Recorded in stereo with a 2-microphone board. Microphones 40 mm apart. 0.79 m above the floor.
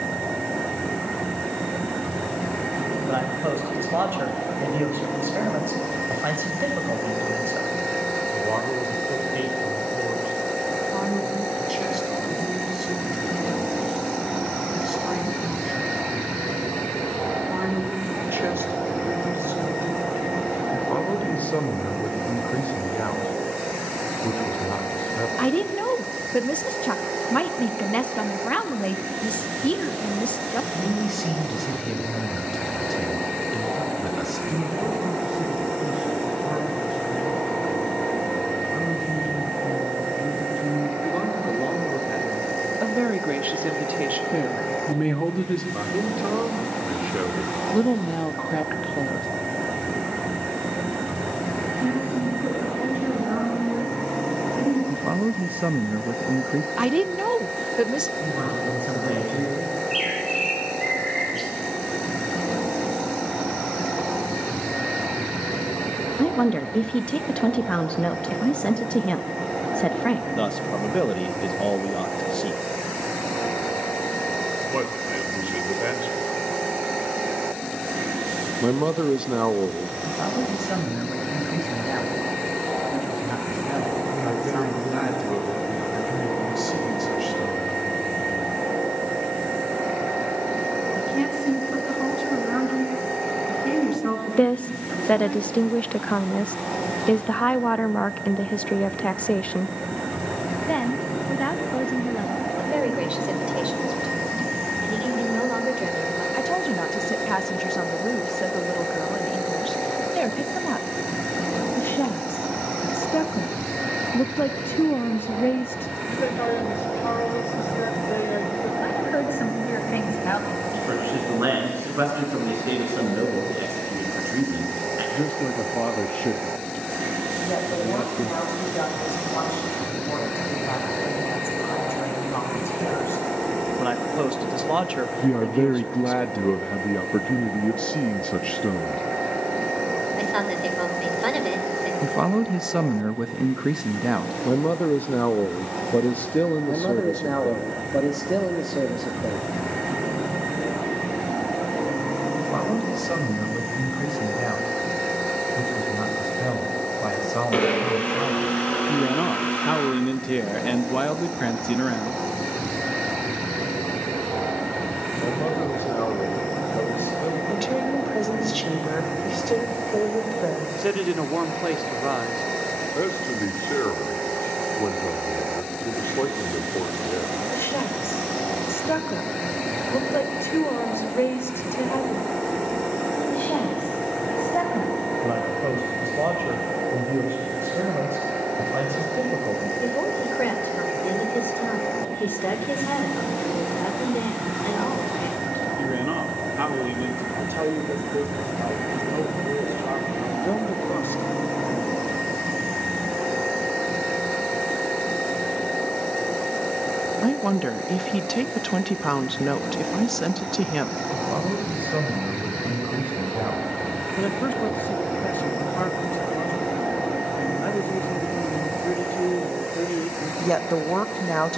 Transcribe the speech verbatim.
When I proposed to this launcher in view of certain experiments, I find some difficulty in doing so. The water will be put deep on the floors. I will put the chest on the walls and the windows. The slide function. I will put the chest on the walls and the windows. Followed his summoner with increasing doubt, which was not discovered. I didn't know, but Missus Chuck might make a nest on the ground like Miss Peter and Miss Duck. It really seemed as if he had run out of time to interact with us. The important precipitation particles I was using for to belong to the Lawnmower family. A very gracious invitation. Here, you may hold it as mine, Tom. I showed it. Little Nell crept close. Can't you put the furniture around the list? He followed his summoner with increased... I didn't know, but Miss... You want to bring some bread here? I wonder if he'd take the twenty pound note if I sent it to him, said Frank. Thus, probability is all we ought to seek. What then should the best? My mother is now old. He followed his summoner with increasing doubt, which was not dispelled. We are very glad to have had the opportunity of seeing such stuff. I can't see you put the halter around you. Behave yourself. This, said a distinguished economist, is the high water mark in the history of taxation. Then, without closing the letter, a very gracious invitation was returned, and the evening no longer dreaded. I told you not to sit passengers on the roof, said the little girl in English. There, pick them up. The shafts, stuck up, looked like two arms raised. You think I am as powerless as that day I took? I have heard some weird things about you. He purchased the land, sequestered from the estate of some noble he executed for treason. Just like a father should be. Yet the work now to be done is much too important to be left in the hands of untrained volunteers. When I proposed to dislodge her... We are very glad to have had the opportunity of seeing such stones. I saw that they both made fun of it. He followed his summoner with increasing doubt. My mother is now old, but is still in the service of faith. My mother is now old, but is still in the service of faith. He followed his summoner with increasing doubt, which was not dispelled by a solemn promise. He ran off, howling in terror, and wildly prancing around. My mother is now old, but is still... Entering the presence chamber, he stood at the foot of the throne. Set it in a warm place to rise. As to the ceremonies, went on the other, with a slightly important air. The shafts, stuck up, looked like two arms raised to heaven. The shafts, stuck up. When I proposed to dislodge her in view of certain experiments, I find some difficulty. Before he crept from within of his tunnel, he stuck his head out and looked up and down and all around. He ran off, howling into... I tell you, this business life is no fool's job now. Film the person, everyone. I wonder if he'd take the twenty pound note if I sent it to him. He followed his summoner with increasing doubt. When I first went to see the professor in the Harvard Psychological Laboratory, I was using between thirty-two and thirty-eight... Yet the work now to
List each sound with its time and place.
3.1 s a man speaking: 60° right (ahead or behind), 4.5 m
8.3 s a man speaking: 45° right (ahead or behind), 3.5 m
10.9 s a man speaking: 10° right (ahead or behind), 5.5 m
17.5 s a man speaking: 65° right (ahead or behind), 3 m
20.7 s a man speaking: 40° left (ahead or behind), 2.5 m
25.4 s a woman speaking: 35° left (ahead or behind), 1.6 m
30.7 s a man speaking: centre (ahead or behind), 4.5 m
34.5 s a man speaking: 25° right (ahead or behind), 9 m
41.0 s a man speaking: 25° left (ahead or behind), 2.5 m
42.8 s a woman speaking: 40° right (ahead or behind), 1.4 m
44.3 s a man speaking: 20° left (ahead or behind), 1.5 m
45.7 s a man speaking: 30° right (ahead or behind), 2.5 m
47.7 s a woman speaking: 15° left (ahead or behind), 1.1 m
51.6 s a woman speaking: 45° right (ahead or behind), 9 m
54.9 s a man speaking: 40° right (ahead or behind), 0.6 m
56.8 s a woman speaking: 20° right (ahead or behind), 0.6 m
58.2 s a man speaking: 50° right (ahead or behind), 9 m
59.8 s a bird: centre (ahead or behind), 5.5 m
66.2 s a woman speaking: 30° left (ahead or behind), 1.0 m
70.4 s a man speaking: 20° left (ahead or behind), 0.8 m
74.7 s a man speaking: 40° right (ahead or behind), 3 m
78.6 s a man speaking: 25° right (ahead or behind), 1.0 m
80.0 s a man speaking: 15° right (ahead or behind), 4.5 m
84.1 s a man speaking: 5° right (ahead or behind), 4.5 m
91.0 s a woman speaking: 15° right (ahead or behind), 7.5 m
94.4 s a woman speaking: 35° left (ahead or behind), 0.6 m
100.7 s a woman speaking: 25° left (ahead or behind), 0.8 m
102.6 s a woman speaking: 25° right (ahead or behind), 3 m
106.3 s a woman speaking: 10° left (ahead or behind), 1.0 m
111.8 s a woman speaking: 60° left (ahead or behind), 1.0 m
116.1 s a man speaking: 80° left, 3 m
118.8 s a woman speaking: 60° left (ahead or behind), 4 m
120.7 s a man speaking: 80° right, 8 m
125.1 s a man speaking: 35° left (ahead or behind), 1.2 m
127.4 s a woman speaking: 65° left (ahead or behind), 5 m
133.8 s a man speaking: 25° right (ahead or behind), 1.1 m
135.2 s a man speaking: 30° left (ahead or behind), 0.6 m
140.2 s a woman speaking: 10° right (ahead or behind), 3.5 m
142.0 s a man speaking: 15° right (ahead or behind), 0.7 m
144.4 s a man speaking: 40° left (ahead or behind), 0.8 m
146.7 s a man speaking: 5° left (ahead or behind), 1.6 m
152.4 s a man speaking: centre (ahead or behind), 4.5 m
157.5 s a blender: 30° left (ahead or behind), 8 m
158.9 s a man speaking: 20° left (ahead or behind), 0.8 m
165.2 s a man speaking: 65° left (ahead or behind), 4 m
167.5 s a woman speaking: 5° left (ahead or behind), 3 m
170.8 s a man speaking: 15° right (ahead or behind), 1.5 m
172.9 s a man speaking: 70° left (ahead or behind), 3 m
177.5 s a woman speaking: 70° left (ahead or behind), 3 m
183.3 s a woman speaking: 40° left (ahead or behind), 4 m
185.2 s a man speaking: 80° right, 3.5 m
189.8 s a woman speaking: 55° left (ahead or behind), 3.5 m
195.8 s a man speaking: 60° right (ahead or behind), 2.5 m
197.4 s a woman speaking: 70° right (ahead or behind), 2.5 m
200.4 s a man speaking: 55° left (ahead or behind), 1.6 m
207.2 s a woman speaking: 10° left (ahead or behind), 0.8 m
211.1 s a man speaking: 45° right (ahead or behind), 3.5 m
214.2 s a man speaking: 50° left (ahead or behind), 1.3 m
220.4 s a woman speaking: 20° left (ahead or behind), 1.1 m